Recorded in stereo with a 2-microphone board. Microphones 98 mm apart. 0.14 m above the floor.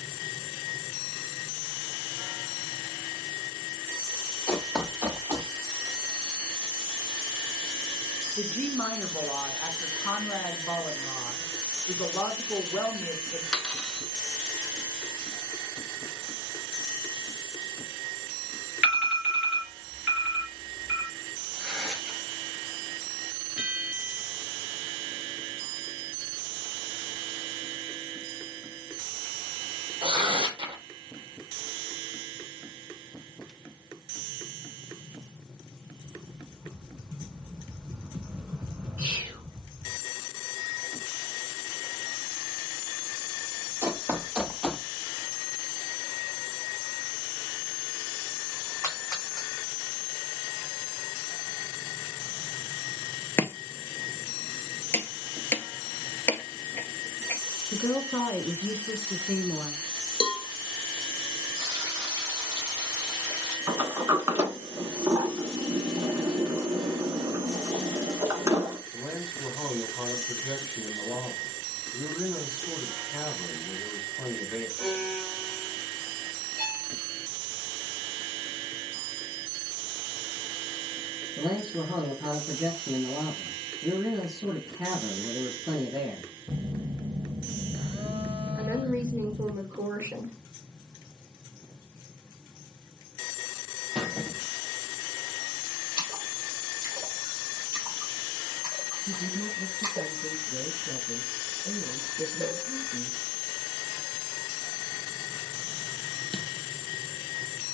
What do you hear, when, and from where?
4.5 s running footsteps: 15° left (ahead or behind), 1.3 m; by 5.5 s 40° right (ahead or behind), 1.6 m
8.4 s a woman speaking: 20° left (ahead or behind), 1.4 m
13.5 s cutlery clinking: 10° left (ahead or behind), 0.8 m
18.8 s an alarm: 10° right (ahead or behind), 3.5 m
21.5 s tearing paper: 5° left (ahead or behind), 2 m
23.6 s a chime: 15° right (ahead or behind), 1.0 m
30.0 s tearing paper: 50° right (ahead or behind), 1.1 m
36.0 s a rattle: 10° right (ahead or behind), 1.0 m
39.0 s whispering: 20° right (ahead or behind), 1.3 m
43.8 s running footsteps: 20° right (ahead or behind), 1.7 m; by 44.8 s 15° left (ahead or behind), 0.7 m
48.8 s a splash: 5° left (ahead or behind), 3 m
53.4 s chopping: 25° left (ahead or behind), 0.6 m
57.7 s a woman speaking: 25° left (ahead or behind), 1.1 m
60.2 s a cowbell: 50° left (ahead or behind), 0.5 m
61.6 s frying: 25° right (ahead or behind), 3.5 m
63.7 s a sliding door: 30° right (ahead or behind), 0.9 m
68.9 s a man speaking: centre (ahead or behind), 3 m
74.8 s a violin: centre (ahead or behind), 2.5 m
76.6 s a violin: 15° right (ahead or behind), 3.5 m
81.4 s a man speaking: 30° right (ahead or behind), 3 m
86.5 s a phone buzzing: 60° right (ahead or behind), 0.9 m
88.5 s a woman speaking: 20° right (ahead or behind), 1.9 m
94.0 s a squeak: 5° right (ahead or behind), 2 m
96.0 s a splash: 20° right (ahead or behind), 2.5 m
99.1 s a woman speaking: 30° right (ahead or behind), 2 m
102.4 s a cowbell: 35° right (ahead or behind), 2 m
106.3 s a dropped coin: 65° right (ahead or behind), 0.7 m